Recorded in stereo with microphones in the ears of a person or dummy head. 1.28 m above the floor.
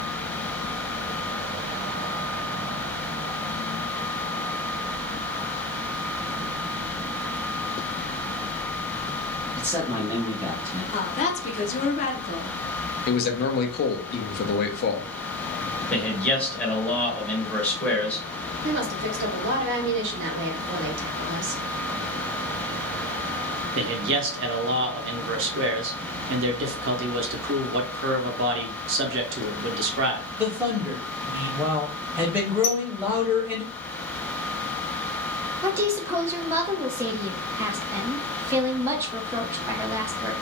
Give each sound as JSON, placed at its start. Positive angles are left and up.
{"t": 9.6, "sound": "a man speaking", "side_deg": -10, "distance_m": 0.7}
{"t": 10.9, "sound": "a woman speaking", "side_deg": 30, "distance_m": 0.5}
{"t": 13.1, "sound": "a man speaking", "side_deg": 50, "distance_m": 0.6}
{"t": 15.9, "sound": "a man speaking", "side_deg": 10, "distance_m": 1.0}
{"t": 18.6, "sound": "a woman speaking", "side_deg": -60, "distance_m": 0.8}
{"t": 23.8, "sound": "a man speaking", "side_deg": -65, "distance_m": 0.7}
{"t": 30.4, "sound": "a man speaking", "side_deg": -15, "distance_m": 0.7}
{"t": 32.6, "sound": "a squeak", "side_deg": 45, "distance_m": 0.5}
{"t": 35.6, "sound": "a woman speaking", "side_deg": -15, "distance_m": 0.6}